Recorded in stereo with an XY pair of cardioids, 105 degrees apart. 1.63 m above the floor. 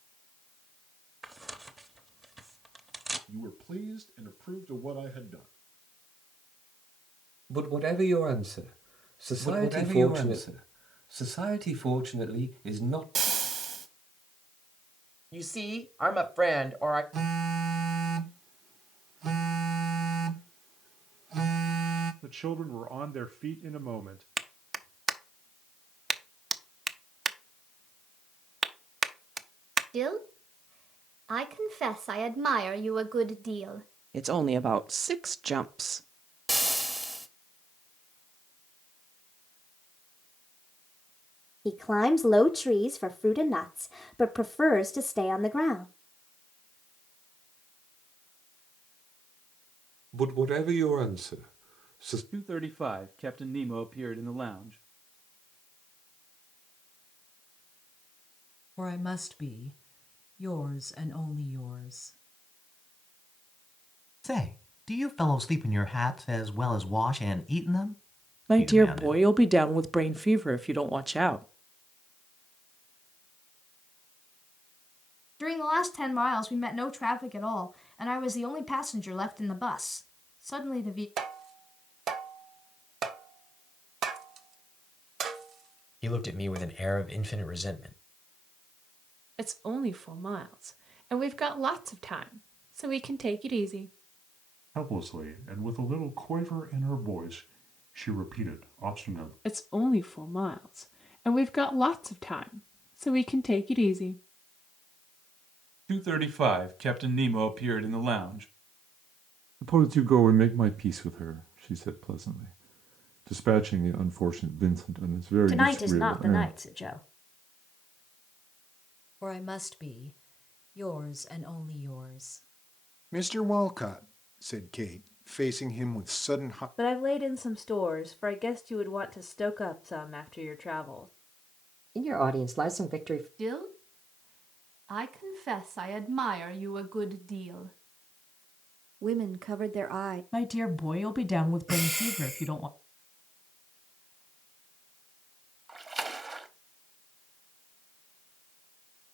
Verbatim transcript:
You were pleased and approved of what I had done. But whatever your answer, society, whatever your answer, society fortunately is not... You see, I'm a friend, or I... The children were on their feet in a moment. Still, I confess I admire you a good deal. It's only about six jumps. He climbs low trees for fruit and nuts, but prefers to stay on the ground. But whatever your answer... two thirty-five, Captain Nemo appeared in the lounge. For I must be, yours and only yours. Say, do you fellows sleep in your hats as well as wash and eat in them? My you dear boy, you'll be down with brain fever if you don't watch out. During the last ten miles, we met no traffic at all, and I was the only passenger left in the bus. Suddenly the V... He looked at me with an air of infinite resentment. It's only four miles, and we've got lots of time, so we can take it easy. Helplessly, and with a little quaver in her voice, she repeated obstinately. It's only four miles, and we've got lots of time, so we can take it easy. two thirty-five, Captain Nemo appeared in the lounge. Suppose you go and make my peace with her, she said pleasantly, dispatching the unfortunate Vincent and his very Tonight is not the errand. night, said Joe. For I must be, yours and only yours. Mister Walcott, said Kate, facing him with sudden hot... But I've laid in some stores, for I guessed you would want to stoke up some after your travels. In your audience lies some victory... Still, I confess I admire you a good deal. Women covered their eyes. My dear boy, you'll be down with brain fever if you don't want...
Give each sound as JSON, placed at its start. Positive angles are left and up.
{"t": 1.2, "sound": "tearing paper", "azimuth_deg": -25, "distance_m": 0.9}
{"t": 3.3, "sound": "a man speaking", "azimuth_deg": -60, "distance_m": 1.0}
{"t": 7.5, "sound": "a man speaking", "azimuth_deg": -55, "distance_m": 0.9}
{"t": 9.4, "sound": "a man speaking", "azimuth_deg": -60, "distance_m": 1.1}
{"t": 13.2, "sound": "frying", "azimuth_deg": -70, "distance_m": 1.1}
{"t": 15.3, "sound": "a woman speaking", "azimuth_deg": -15, "distance_m": 0.9}
{"t": 17.1, "sound": "a phone buzzing", "azimuth_deg": -60, "distance_m": 0.8}
{"t": 22.2, "sound": "a man speaking", "azimuth_deg": -65, "distance_m": 0.6}
{"t": 24.4, "sound": "a clap", "azimuth_deg": -40, "distance_m": 0.6}
{"t": 29.9, "sound": "a woman speaking", "azimuth_deg": -60, "distance_m": 1.0}
{"t": 34.1, "sound": "a woman speaking", "azimuth_deg": -50, "distance_m": 0.5}
{"t": 36.5, "sound": "frying", "azimuth_deg": -15, "distance_m": 0.9}
{"t": 41.6, "sound": "a woman speaking", "azimuth_deg": 0, "distance_m": 0.8}
{"t": 50.1, "sound": "a man speaking", "azimuth_deg": -70, "distance_m": 0.8}
{"t": 52.3, "sound": "a man speaking", "azimuth_deg": -30, "distance_m": 0.5}
{"t": 58.8, "sound": "a woman speaking", "azimuth_deg": 10, "distance_m": 1.1}
{"t": 64.2, "sound": "a man speaking", "azimuth_deg": 5, "distance_m": 1.2}
{"t": 68.5, "sound": "a woman speaking", "azimuth_deg": -15, "distance_m": 0.7}
{"t": 75.4, "sound": "a woman speaking", "azimuth_deg": 5, "distance_m": 1.3}
{"t": 81.2, "sound": "tapping", "azimuth_deg": -65, "distance_m": 0.8}
{"t": 86.0, "sound": "a man speaking", "azimuth_deg": 5, "distance_m": 1.1}
{"t": 89.4, "sound": "a woman speaking", "azimuth_deg": -50, "distance_m": 0.9}
{"t": 94.8, "sound": "a man speaking", "azimuth_deg": -55, "distance_m": 1.1}
{"t": 99.5, "sound": "a woman speaking", "azimuth_deg": 10, "distance_m": 0.6}
{"t": 105.9, "sound": "a man speaking", "azimuth_deg": -70, "distance_m": 1.1}
{"t": 109.6, "sound": "a man speaking", "azimuth_deg": -65, "distance_m": 0.5}
{"t": 115.5, "sound": "a woman speaking", "azimuth_deg": 15, "distance_m": 1.0}
{"t": 119.2, "sound": "a woman speaking", "azimuth_deg": 10, "distance_m": 1.0}
{"t": 123.1, "sound": "a man speaking", "azimuth_deg": 0, "distance_m": 0.7}
{"t": 126.8, "sound": "a woman speaking", "azimuth_deg": 20, "distance_m": 0.8}
{"t": 131.9, "sound": "a man speaking", "azimuth_deg": -35, "distance_m": 0.7}
{"t": 133.4, "sound": "a woman speaking", "azimuth_deg": -60, "distance_m": 1.1}
{"t": 139.0, "sound": "a woman speaking", "azimuth_deg": -70, "distance_m": 0.6}
{"t": 140.3, "sound": "a woman speaking", "azimuth_deg": 5, "distance_m": 1.2}
{"t": 141.7, "sound": "breathing", "azimuth_deg": -15, "distance_m": 0.9}
{"t": 145.7, "sound": "a splash", "azimuth_deg": -30, "distance_m": 0.9}